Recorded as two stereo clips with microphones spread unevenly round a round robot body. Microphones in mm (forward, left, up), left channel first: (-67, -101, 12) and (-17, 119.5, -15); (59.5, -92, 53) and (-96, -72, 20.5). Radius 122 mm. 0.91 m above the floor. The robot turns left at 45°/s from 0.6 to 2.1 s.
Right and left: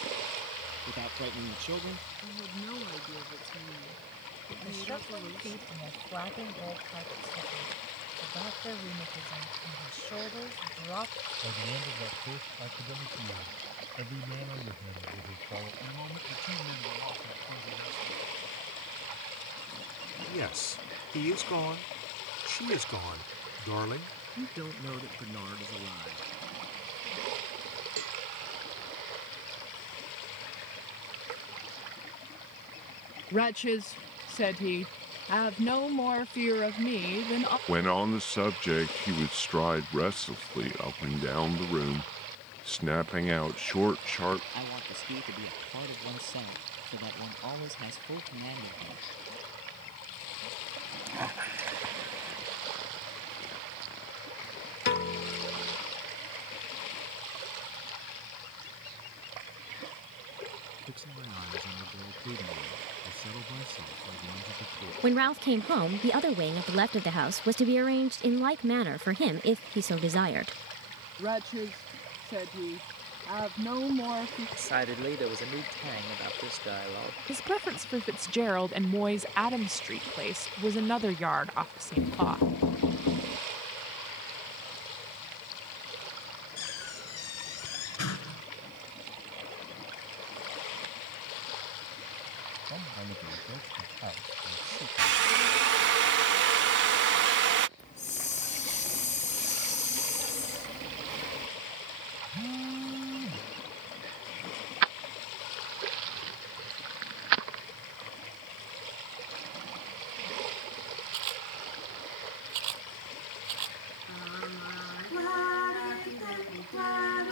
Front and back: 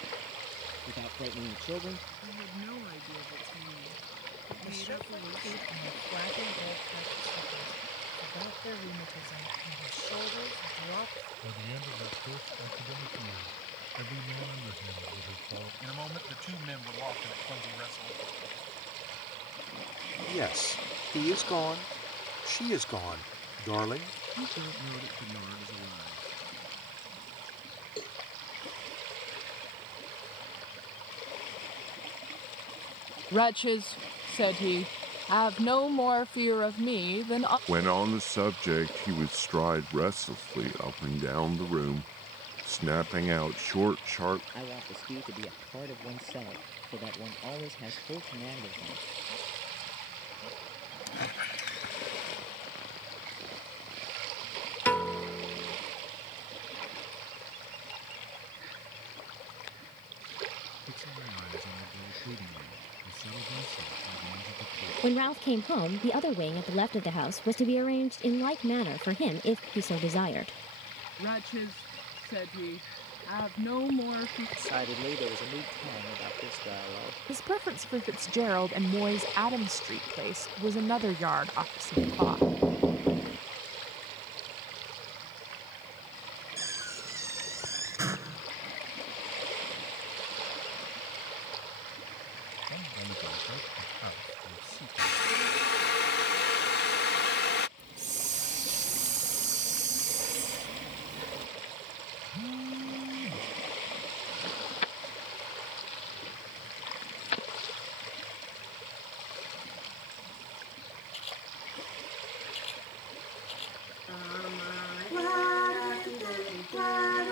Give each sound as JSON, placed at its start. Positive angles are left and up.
{"t": 0.9, "sound": "a man speaking", "azimuth_deg": 135}
{"t": 2.2, "sound": "a woman speaking", "azimuth_deg": -175}
{"t": 4.7, "sound": "a woman speaking", "azimuth_deg": -20}
{"t": 11.4, "sound": "a man speaking", "azimuth_deg": 140}
{"t": 15.8, "sound": "a man speaking", "azimuth_deg": -95}
{"t": 20.3, "sound": "a man speaking", "azimuth_deg": -75}
{"t": 24.4, "sound": "a man speaking", "azimuth_deg": 155}
{"t": 28.0, "sound": "a cowbell", "azimuth_deg": 60}
{"t": 33.3, "sound": "a woman speaking", "azimuth_deg": -60}
{"t": 37.7, "sound": "a man speaking", "azimuth_deg": 160}
{"t": 44.5, "sound": "a man speaking", "azimuth_deg": 85}
{"t": 51.1, "sound": "a squeak", "azimuth_deg": -5}
{"t": 54.9, "sound": "a piano", "azimuth_deg": -75}
{"t": 60.9, "sound": "a man speaking", "azimuth_deg": 145}
{"t": 65.0, "sound": "a woman speaking", "azimuth_deg": 50}
{"t": 71.2, "sound": "a woman speaking", "azimuth_deg": 5}
{"t": 74.6, "sound": "a man speaking", "azimuth_deg": 120}
{"t": 77.3, "sound": "a woman speaking", "azimuth_deg": 155}
{"t": 82.0, "sound": "knocking", "azimuth_deg": -95}
{"t": 86.6, "sound": "a door slam", "azimuth_deg": -115}
{"t": 92.7, "sound": "a man speaking", "azimuth_deg": 10}
{"t": 95.0, "sound": "a drill", "azimuth_deg": 30}
{"t": 97.8, "sound": "a hiss", "azimuth_deg": -165}
{"t": 102.3, "sound": "a phone buzzing", "azimuth_deg": 165}
{"t": 104.8, "sound": "keys jangling", "azimuth_deg": 55}
{"t": 111.1, "sound": "a camera shutter", "azimuth_deg": 55}
{"t": 114.1, "sound": "singing", "azimuth_deg": -75}